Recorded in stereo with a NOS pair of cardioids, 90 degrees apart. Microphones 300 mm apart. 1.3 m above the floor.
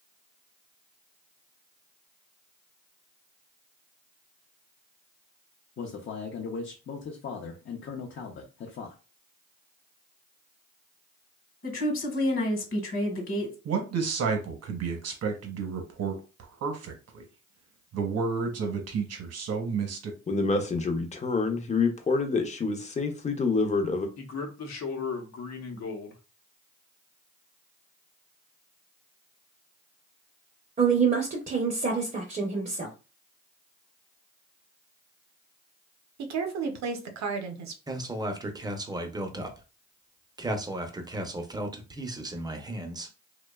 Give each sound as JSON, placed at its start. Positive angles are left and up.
{"t": 5.8, "sound": "a man speaking", "azimuth_deg": 40, "distance_m": 0.6}
{"t": 11.6, "sound": "a woman speaking", "azimuth_deg": 45, "distance_m": 1.3}
{"t": 13.7, "sound": "a man speaking", "azimuth_deg": -55, "distance_m": 0.9}
{"t": 20.3, "sound": "a man speaking", "azimuth_deg": 25, "distance_m": 0.6}
{"t": 24.2, "sound": "a man speaking", "azimuth_deg": 65, "distance_m": 0.9}
{"t": 30.8, "sound": "a woman speaking", "azimuth_deg": -25, "distance_m": 0.6}
{"t": 36.2, "sound": "a woman speaking", "azimuth_deg": -65, "distance_m": 0.7}
{"t": 37.9, "sound": "a man speaking", "azimuth_deg": -15, "distance_m": 0.5}